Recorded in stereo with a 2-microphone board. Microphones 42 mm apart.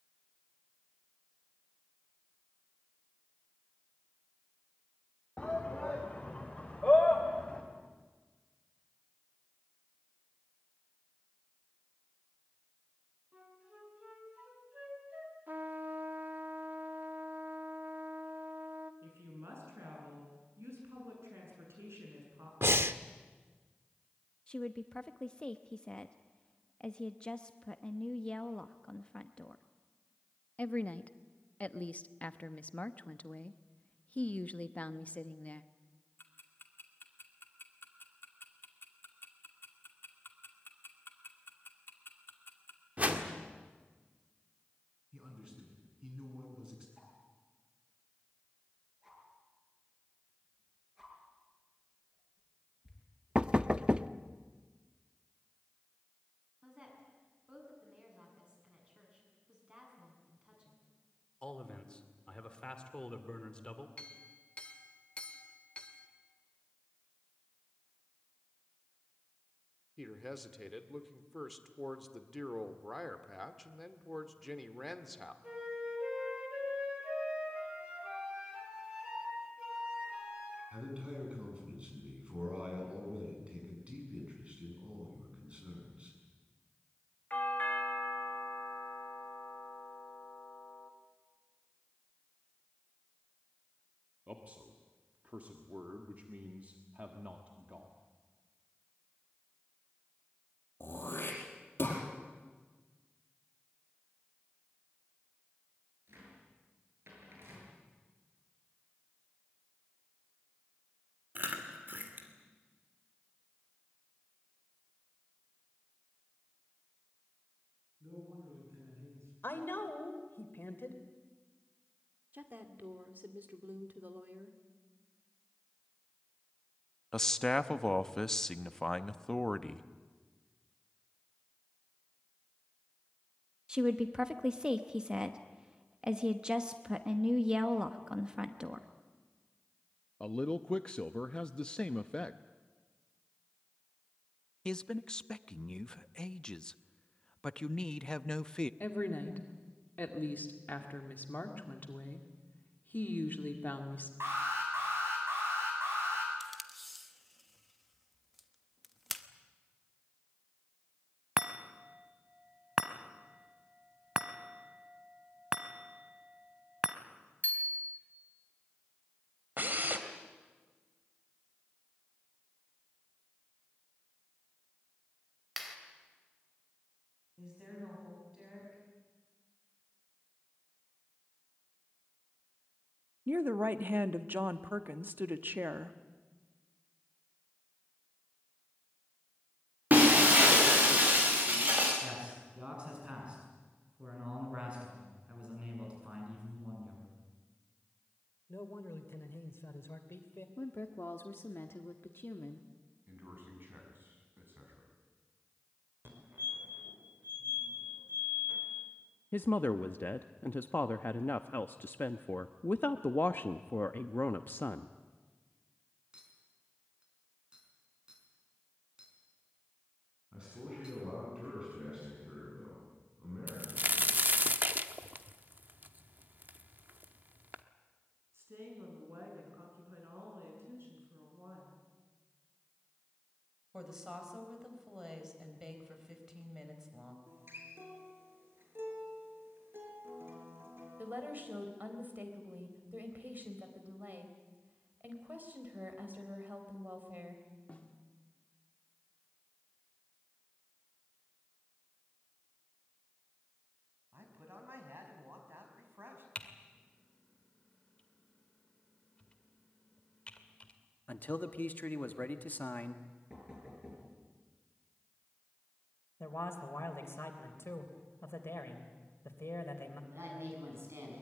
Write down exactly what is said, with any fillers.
If you must travel, use public transportation if possible. She would be perfectly safe, he said, as he had just put a new Yale lock on the front door. Every night, at least after Miss March went away, he usually found me sitting there. He understood. He knew what was expected. Cosette, both at the mayor's office and at church, was dazzling and touching. All events. I have a fast hold of Bernard's double. Peter hesitated, looking first towards the dear old briar patch and then towards Jenny Wren's house. Have entire confidence in me, for I already take a deep interest in all your concerns. Upso, cursed word which means have not gone. No wonder, Lieutenant Haynes. I know, he panted. Shut that door, said Mister Bloom to the lawyer. A staff of office signifying authority. She would be perfectly safe, he said, as he had just put a new Yale lock on the front door. A little quicksilver has the same effect. He has been expecting you for ages, but you need have no fear. Every night, at least after Miss March went away, he usually found me... Is there no hope, Derek? Near the right hand of John Perkins stood a chair. Yes, the ox has passed, for in all Nebraska I was unable to find even one younger. No wonder Lieutenant Haynes felt his heart beat fit. When brick walls were cemented with bitumen, endorsing checks, et cetera. His mother was dead, and his father had enough else to spend for, without the washing for a grown-up son. I suppose you get a lot of tourists passing through, though. America. Staying on the wagon occupied all my attention for a while. Pour the sauce over the fillets and bake for fifteen minutes long. The letter showed unmistakably their impatience at the delay, and questioned her as to her health and welfare. I put on my hat and walked out refreshed. Until the peace treaty was ready to sign. There was the wild excitement, too, of the daring. The fear that they might... I made one stand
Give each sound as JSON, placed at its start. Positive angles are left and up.
{"t": 5.4, "sound": "a shout", "side_deg": 15, "distance_m": 1.8}
{"t": 13.3, "sound": "a flute", "side_deg": -30, "distance_m": 5.0}
{"t": 15.5, "sound": "a trumpet", "side_deg": -50, "distance_m": 1.8}
{"t": 19.0, "sound": "a woman speaking", "side_deg": -85, "distance_m": 7.5}
{"t": 22.6, "sound": "breathing", "side_deg": -75, "distance_m": 0.8}
{"t": 24.5, "sound": "a woman speaking", "side_deg": 25, "distance_m": 0.7}
{"t": 30.6, "sound": "a woman speaking", "side_deg": 35, "distance_m": 0.8}
{"t": 36.2, "sound": "ticking", "side_deg": 60, "distance_m": 2.5}
{"t": 43.0, "sound": "a whoosh", "side_deg": -35, "distance_m": 2.0}
{"t": 45.1, "sound": "a man speaking", "side_deg": -25, "distance_m": 8.0}
{"t": 47.0, "sound": "a whoosh", "side_deg": -15, "distance_m": 7.0}
{"t": 53.4, "sound": "knocking", "side_deg": -25, "distance_m": 0.7}
{"t": 56.6, "sound": "a woman speaking", "side_deg": -25, "distance_m": 8.0}
{"t": 61.4, "sound": "a man speaking", "side_deg": 25, "distance_m": 2.5}
{"t": 64.0, "sound": "a clink", "side_deg": 30, "distance_m": 1.9}
{"t": 70.0, "sound": "a man speaking", "side_deg": 0, "distance_m": 1.7}
{"t": 75.4, "sound": "a flute", "side_deg": -25, "distance_m": 7.0}
{"t": 80.7, "sound": "a man speaking", "side_deg": -30, "distance_m": 7.0}
{"t": 87.3, "sound": "a doorbell", "side_deg": 40, "distance_m": 2.0}
{"t": 94.3, "sound": "a man speaking", "side_deg": -40, "distance_m": 1.6}
{"t": 100.8, "sound": "throat clearing", "side_deg": 60, "distance_m": 5.0}
{"t": 106.1, "sound": "a cupboard door", "side_deg": -70, "distance_m": 8.5}
{"t": 111.3, "sound": "chewing", "side_deg": -50, "distance_m": 2.5}
{"t": 118.0, "sound": "a man speaking", "side_deg": -85, "distance_m": 9.5}
{"t": 119.4, "sound": "a woman speaking", "side_deg": 60, "distance_m": 2.5}
{"t": 122.3, "sound": "a woman speaking", "side_deg": -45, "distance_m": 2.5}
{"t": 127.1, "sound": "a man speaking", "side_deg": 10, "distance_m": 0.8}
{"t": 133.7, "sound": "a woman speaking", "side_deg": -20, "distance_m": 1.0}
{"t": 140.2, "sound": "a man speaking", "side_deg": 25, "distance_m": 0.5}
{"t": 144.7, "sound": "a man speaking", "side_deg": 20, "distance_m": 0.5}
{"t": 148.8, "sound": "a woman speaking", "side_deg": 45, "distance_m": 2.0}
{"t": 154.2, "sound": "an alarm", "side_deg": -80, "distance_m": 7.0}
{"t": 156.4, "sound": "tape being pulled", "side_deg": 0, "distance_m": 1.1}
{"t": 161.4, "sound": "a chime", "side_deg": -20, "distance_m": 1.0}
{"t": 167.4, "sound": "a bicycle bell", "side_deg": 40, "distance_m": 3.5}
{"t": 169.6, "sound": "a drill", "side_deg": -50, "distance_m": 1.9}
{"t": 175.6, "sound": "a clap", "side_deg": -5, "distance_m": 3.0}
{"t": 177.4, "sound": "a woman speaking", "side_deg": -20, "distance_m": 6.5}
{"t": 183.3, "sound": "a woman speaking", "side_deg": -50, "distance_m": 0.9}
{"t": 189.9, "sound": "breaking glass", "side_deg": -45, "distance_m": 5.5}
{"t": 192.0, "sound": "a man speaking", "side_deg": -30, "distance_m": 7.5}
{"t": 198.5, "sound": "a man speaking", "side_deg": 75, "distance_m": 2.5}
{"t": 200.6, "sound": "a woman speaking", "side_deg": 70, "distance_m": 1.2}
{"t": 203.1, "sound": "a man speaking", "side_deg": -55, "distance_m": 6.5}
{"t": 206.1, "sound": "a fire alarm", "side_deg": -60, "distance_m": 5.0}
{"t": 209.3, "sound": "a woman speaking", "side_deg": 55, "distance_m": 0.6}
{"t": 216.1, "sound": "a clink", "side_deg": -20, "distance_m": 4.5}
{"t": 220.3, "sound": "a man speaking", "side_deg": -25, "distance_m": 7.5}
{"t": 223.5, "sound": "a crack", "side_deg": -45, "distance_m": 0.9}
{"t": 228.3, "sound": "a woman speaking", "side_deg": -70, "distance_m": 7.5}
{"t": 233.7, "sound": "a woman speaking", "side_deg": -15, "distance_m": 4.5}
{"t": 237.3, "sound": "a guitar", "side_deg": -60, "distance_m": 5.0}
{"t": 241.0, "sound": "a woman speaking", "side_deg": -45, "distance_m": 3.5}
{"t": 247.7, "sound": "a snare drum", "side_deg": 35, "distance_m": 1.8}
{"t": 254.1, "sound": "a man speaking", "side_deg": -60, "distance_m": 4.5}
{"t": 256.4, "sound": "typing on a keyboard", "side_deg": 25, "distance_m": 1.9}
{"t": 261.1, "sound": "a man speaking", "side_deg": 45, "distance_m": 1.3}
{"t": 263.3, "sound": "knocking", "side_deg": -20, "distance_m": 9.0}
{"t": 266.2, "sound": "a man speaking", "side_deg": 80, "distance_m": 3.0}
{"t": 270.1, "sound": "a woman speaking", "side_deg": -85, "distance_m": 8.0}